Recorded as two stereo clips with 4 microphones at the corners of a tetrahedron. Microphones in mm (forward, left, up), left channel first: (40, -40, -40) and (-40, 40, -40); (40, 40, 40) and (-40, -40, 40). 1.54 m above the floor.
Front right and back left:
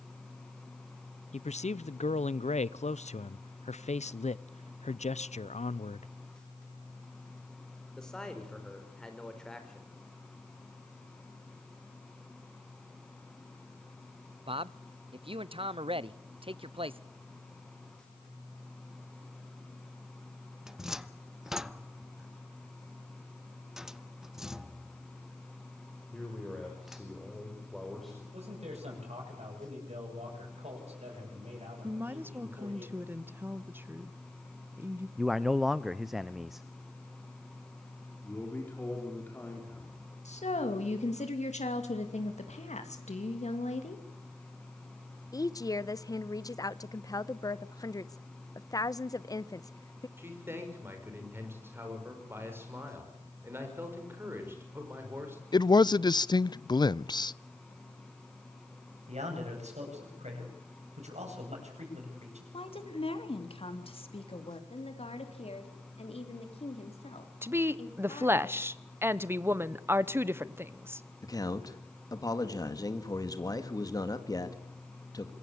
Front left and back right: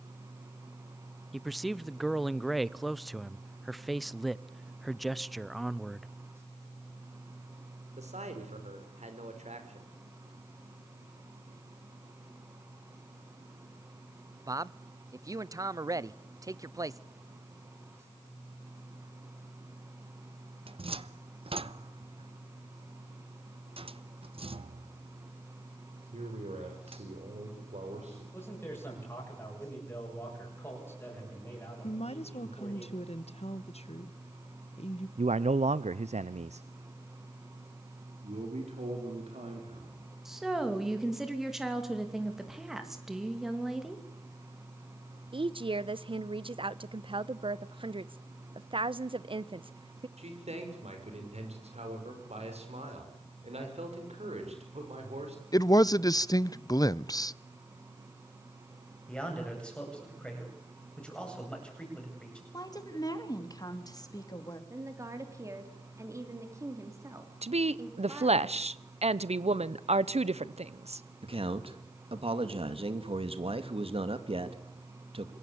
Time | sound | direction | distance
1.3 | a man speaking | 45° right | 0.7 m
8.0 | a man speaking | 130° right | 4.5 m
14.5 | a man speaking | 165° left | 0.8 m
20.7 | a cupboard door | 140° right | 0.9 m
26.1 | a man speaking | 135° right | 5.5 m
28.3 | a man speaking | 115° left | 8.5 m
31.8 | a woman speaking | 65° left | 1.2 m
35.2 | a man speaking | 135° right | 0.7 m
38.2 | a man speaking | 120° right | 4.5 m
40.2 | a woman speaking | 50° right | 2.5 m
45.3 | a woman speaking | 100° right | 0.9 m
50.2 | a man speaking | 155° right | 6 m
55.5 | a man speaking | straight ahead | 0.5 m
59.1 | a man speaking | 125° left | 8.5 m
62.5 | a woman speaking | 10° right | 3 m
64.7 | a woman speaking | 70° right | 3.5 m
67.4 | a woman speaking | 155° right | 0.9 m
71.2 | a man speaking | 100° right | 2.5 m